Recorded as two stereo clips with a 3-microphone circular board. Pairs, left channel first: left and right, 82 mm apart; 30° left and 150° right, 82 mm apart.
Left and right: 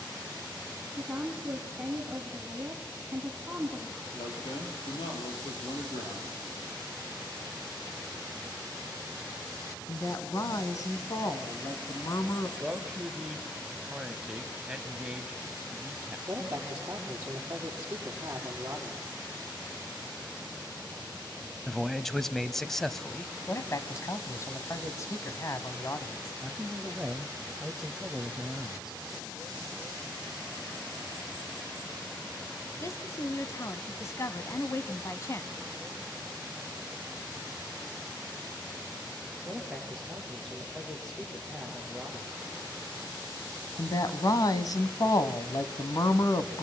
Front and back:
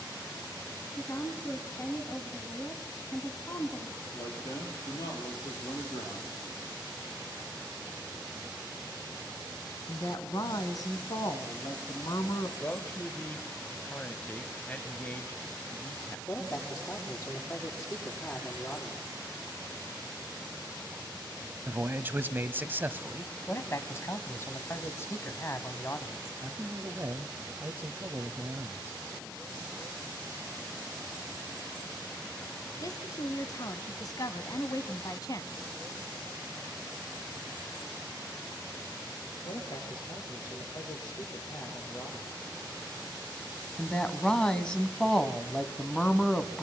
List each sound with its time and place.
1.0 s a woman speaking: 20° right, 2 m
4.1 s a man speaking: 70° left, 6 m
9.9 s a woman speaking: 55° left, 2 m
12.6 s a man speaking: 20° right, 1.2 m
16.3 s a man speaking: 30° right, 6.5 m
21.7 s a man speaking: 175° left, 1.0 m
23.5 s a man speaking: 70° left, 1.8 m
26.4 s a man speaking: 160° right, 1.0 m
32.8 s a woman speaking: 50° left, 1.4 m
39.5 s a man speaking: 5° left, 6 m
43.8 s a woman speaking: 110° left, 1.6 m